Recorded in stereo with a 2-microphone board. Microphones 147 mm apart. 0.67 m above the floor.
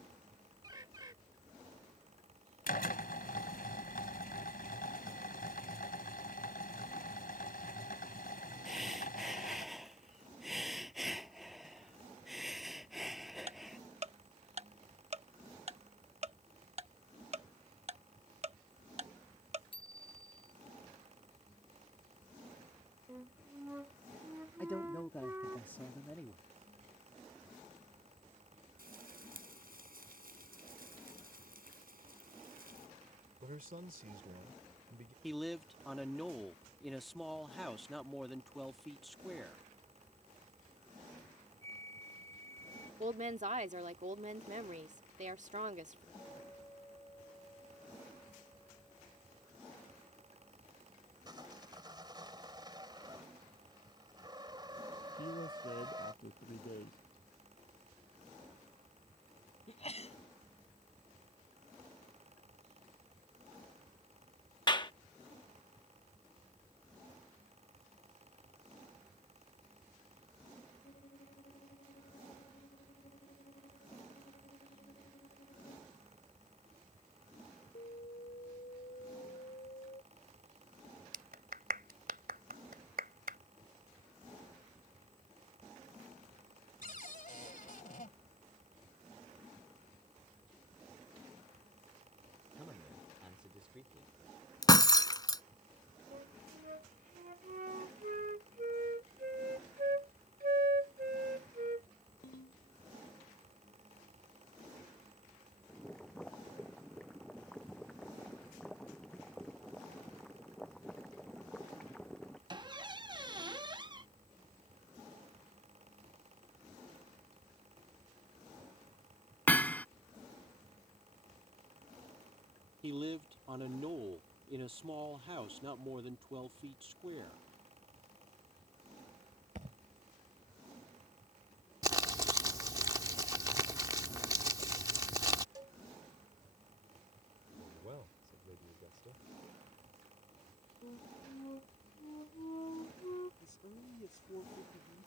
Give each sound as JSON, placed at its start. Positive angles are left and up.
{"t": 0.6, "sound": "a bird", "side_deg": -30}
{"t": 2.7, "sound": "a drill", "side_deg": 80}
{"t": 8.7, "sound": "breathing", "side_deg": 0}
{"t": 13.5, "sound": "ticking", "side_deg": -45}
{"t": 19.7, "sound": "a bicycle bell", "side_deg": 35}
{"t": 23.1, "sound": "a flute", "side_deg": -15}
{"t": 24.6, "sound": "a man speaking", "side_deg": 15}
{"t": 28.8, "sound": "frying", "side_deg": -80}
{"t": 33.4, "sound": "a man speaking", "side_deg": -70}
{"t": 35.2, "sound": "a man speaking", "side_deg": 0}
{"t": 41.6, "sound": "a flute", "side_deg": -45}
{"t": 43.0, "sound": "a woman speaking", "side_deg": -55}
{"t": 46.1, "sound": "a guitar", "side_deg": 20}
{"t": 51.3, "sound": "sawing", "side_deg": -30}
{"t": 55.1, "sound": "a woman speaking", "side_deg": 90}
{"t": 59.7, "sound": "a sneeze", "side_deg": 45}
{"t": 64.7, "sound": "a clap", "side_deg": 30}
{"t": 70.8, "sound": "a violin", "side_deg": 55}
{"t": 77.8, "sound": "an alarm", "side_deg": 85}
{"t": 81.1, "sound": "a clap", "side_deg": -85}
{"t": 86.8, "sound": "a cupboard door", "side_deg": 65}
{"t": 92.5, "sound": "a man speaking", "side_deg": -10}
{"t": 94.6, "sound": "breaking glass", "side_deg": 25}
{"t": 96.1, "sound": "a flute", "side_deg": -80}
{"t": 102.2, "sound": "a ringtone", "side_deg": 65}
{"t": 105.7, "sound": "boiling", "side_deg": 5}
{"t": 112.5, "sound": "a squeak", "side_deg": -30}
{"t": 119.5, "sound": "hammering", "side_deg": 10}
{"t": 122.8, "sound": "a man speaking", "side_deg": -40}
{"t": 129.6, "sound": "a thud", "side_deg": -55}
{"t": 131.8, "sound": "crumpling", "side_deg": -25}
{"t": 135.6, "sound": "a cowbell", "side_deg": -25}
{"t": 137.6, "sound": "a man speaking", "side_deg": -55}
{"t": 140.8, "sound": "a flute", "side_deg": 45}
{"t": 143.4, "sound": "a woman speaking", "side_deg": 55}